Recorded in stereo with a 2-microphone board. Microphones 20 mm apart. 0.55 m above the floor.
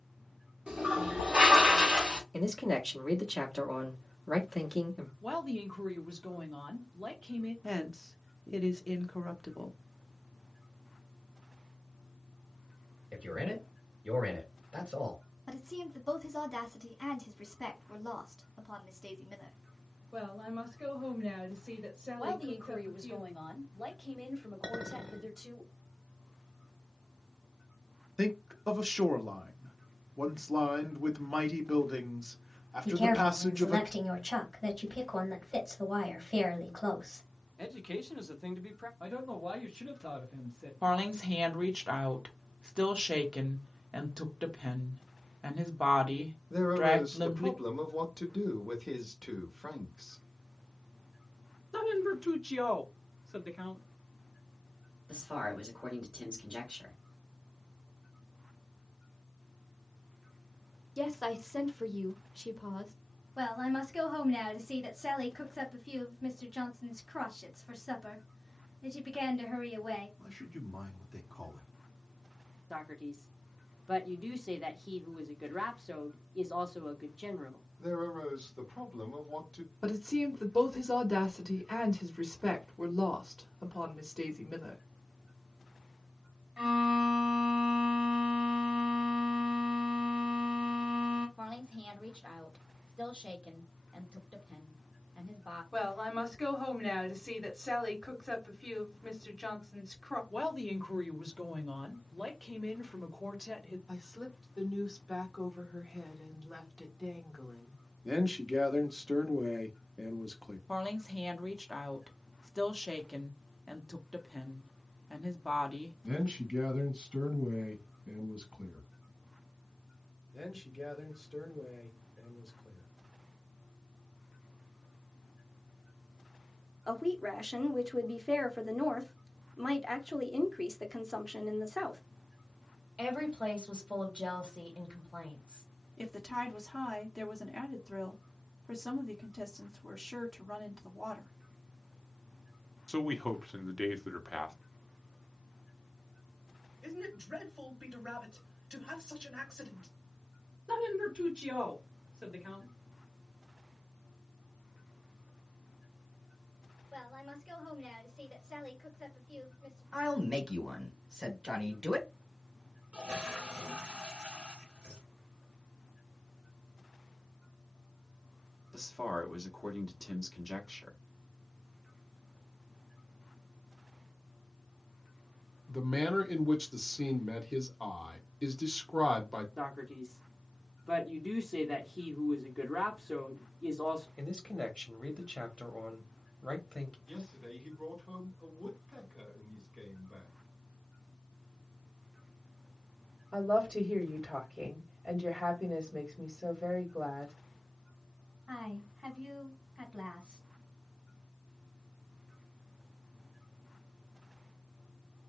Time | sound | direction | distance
0.7 | a toilet flushing | 60° right (ahead or behind) | 1.9 m
2.3 | a man speaking | 10° right (ahead or behind) | 1.0 m
5.2 | a woman speaking | 35° right (ahead or behind) | 1.0 m
7.6 | a woman speaking | 20° left (ahead or behind) | 0.6 m
13.1 | a man speaking | 55° right (ahead or behind) | 2 m
15.5 | a woman speaking | 25° left (ahead or behind) | 1.2 m
20.1 | a woman speaking | 50° right (ahead or behind) | 1.4 m
22.2 | a woman speaking | 15° left (ahead or behind) | 1.4 m
24.6 | a clink | 55° right (ahead or behind) | 1.2 m
28.2 | a man speaking | 35° right (ahead or behind) | 0.8 m
32.9 | a woman speaking | 30° right (ahead or behind) | 2 m
37.6 | a man speaking | 20° left (ahead or behind) | 0.7 m
39.0 | a man speaking | 40° right (ahead or behind) | 1.0 m
40.8 | a woman speaking | 45° right (ahead or behind) | 0.9 m
46.5 | a man speaking | 25° left (ahead or behind) | 0.8 m
51.7 | a woman speaking | centre (ahead or behind) | 0.8 m
55.1 | a man speaking | 45° right (ahead or behind) | 2 m
61.0 | a woman speaking | 35° left (ahead or behind) | 0.7 m
63.4 | a woman speaking | 15° right (ahead or behind) | 1.3 m
70.2 | a man speaking | 20° right (ahead or behind) | 1.2 m
72.7 | a man speaking | 30° right (ahead or behind) | 0.9 m
77.8 | a man speaking | 45° right (ahead or behind) | 1.9 m
79.8 | a woman speaking | 5° right (ahead or behind) | 0.9 m
86.6 | a violin | 55° right (ahead or behind) | 0.7 m
91.4 | a woman speaking | 50° right (ahead or behind) | 1.6 m
95.7 | a woman speaking | 20° left (ahead or behind) | 1.2 m
100.3 | a woman speaking | 25° left (ahead or behind) | 0.9 m
103.9 | a woman speaking | 40° right (ahead or behind) | 1.5 m
108.0 | a man speaking | 25° right (ahead or behind) | 0.9 m
110.7 | a woman speaking | 5° right (ahead or behind) | 0.7 m
116.0 | a man speaking | 50° right (ahead or behind) | 2.5 m
120.3 | a man speaking | 15° right (ahead or behind) | 1.9 m
126.9 | a woman speaking | 10° left (ahead or behind) | 0.8 m
133.0 | a woman speaking | 60° right (ahead or behind) | 2 m
136.0 | a woman speaking | 15° right (ahead or behind) | 1.2 m
142.9 | a man speaking | 15° right (ahead or behind) | 0.6 m
146.8 | a man speaking | 45° right (ahead or behind) | 2.5 m
150.7 | a woman speaking | 50° right (ahead or behind) | 2 m
156.9 | a woman speaking | 50° right (ahead or behind) | 2.5 m
159.9 | a man speaking | 40° right (ahead or behind) | 1.4 m
162.9 | a toilet flushing | 65° right (ahead or behind) | 1.4 m
168.7 | a man speaking | 10° right (ahead or behind) | 0.9 m
175.7 | a man speaking | 5° left (ahead or behind) | 1.1 m
179.6 | a man speaking | 30° right (ahead or behind) | 1.0 m
184.2 | a man speaking | 35° left (ahead or behind) | 0.8 m
187.1 | a man speaking | 55° right (ahead or behind) | 2.5 m
193.3 | a woman speaking | 55° right (ahead or behind) | 2.0 m
198.5 | a woman speaking | 60° right (ahead or behind) | 2 m